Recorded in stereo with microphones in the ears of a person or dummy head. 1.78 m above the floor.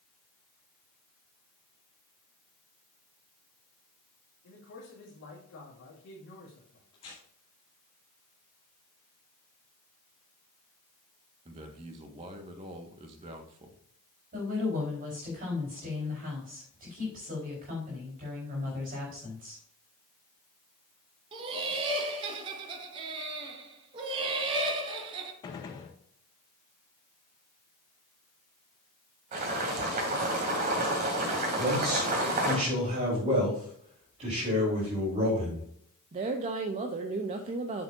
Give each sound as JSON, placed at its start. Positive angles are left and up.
{"t": 4.4, "sound": "a man speaking", "side_deg": 55, "distance_m": 2.5}
{"t": 6.9, "sound": "tearing paper", "side_deg": 20, "distance_m": 2.0}
{"t": 11.4, "sound": "a man speaking", "side_deg": -35, "distance_m": 1.4}
{"t": 14.3, "sound": "a woman speaking", "side_deg": -45, "distance_m": 4.0}
{"t": 21.3, "sound": "laughter", "side_deg": -30, "distance_m": 1.3}
{"t": 25.4, "sound": "a gunshot", "side_deg": 20, "distance_m": 0.7}
{"t": 29.3, "sound": "boiling", "side_deg": -50, "distance_m": 3.0}
{"t": 31.6, "sound": "a man speaking", "side_deg": -35, "distance_m": 4.0}
{"t": 36.1, "sound": "a woman speaking", "side_deg": -40, "distance_m": 0.7}